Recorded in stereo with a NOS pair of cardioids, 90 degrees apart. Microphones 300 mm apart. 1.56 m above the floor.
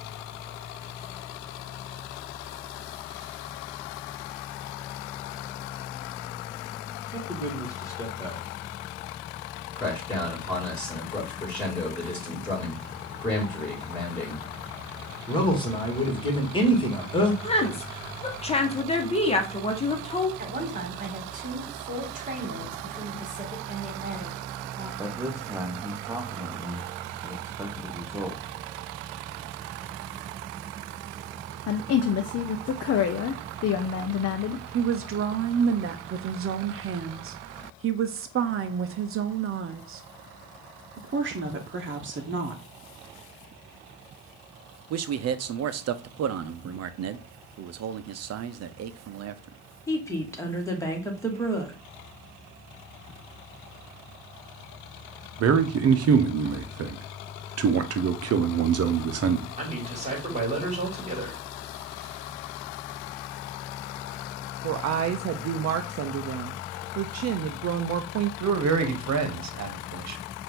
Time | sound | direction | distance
7.1 | a man speaking | 10° left | 2.0 m
9.8 | a man speaking | 10° left | 2.5 m
15.3 | a man speaking | 15° left | 1.9 m
17.4 | a woman speaking | 20° left | 1.3 m
20.4 | a woman speaking | 25° right | 2.5 m
25.0 | a man speaking | 10° right | 0.9 m
31.7 | a woman speaking | 55° left | 0.6 m
34.7 | a woman speaking | 45° right | 0.6 m
41.0 | a woman speaking | 40° right | 1.0 m
44.9 | a man speaking | 55° right | 0.6 m
49.9 | a woman speaking | 10° left | 1.7 m
55.4 | a man speaking | 55° right | 0.8 m
59.6 | a man speaking | 20° right | 2.5 m
64.6 | a woman speaking | 55° right | 0.5 m
68.4 | a man speaking | 60° right | 1.1 m